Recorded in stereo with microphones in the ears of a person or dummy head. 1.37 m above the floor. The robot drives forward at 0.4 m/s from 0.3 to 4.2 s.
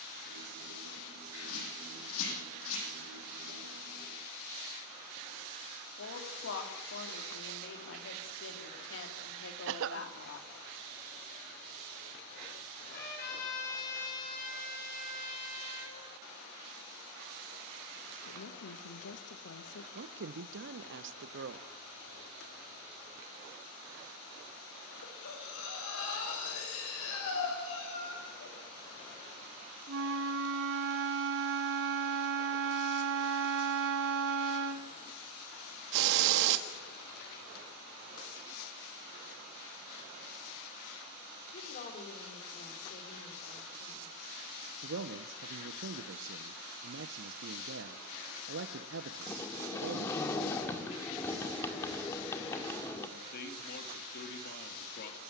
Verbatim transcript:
Four o'clock corners and you made my head spin in the tent and take all of that one off. Nothing can justify so what can be done? Asked the girl. The Romans, having returned to their city, and Maximus being dead, elected Avitus. These marched thirty miles across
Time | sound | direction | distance
1.4 | a bird | 75° left (ahead or behind) | 10 m
6.0 | a woman speaking | 65° left (ahead or behind) | 3.5 m
9.7 | a cough | 60° right (ahead or behind) | 0.5 m
12.9 | a trumpet | 55° left (ahead or behind) | 9 m
18.2 | a woman speaking | 75° left (ahead or behind) | 1.8 m
19.9 | a woman speaking | 65° right (ahead or behind) | 1.0 m
25.0 | breathing | 75° left (ahead or behind) | 6.5 m
29.9 | a flute | 65° right (ahead or behind) | 1.6 m
35.9 | a hiss | 60° right (ahead or behind) | 1.4 m
41.5 | a woman speaking | 40° left (ahead or behind) | 4 m
44.8 | a man speaking | 60° right (ahead or behind) | 1.1 m
49.3 | a sliding door | 15° left (ahead or behind) | 2 m
53.2 | a man speaking | 60° left (ahead or behind) | 3 m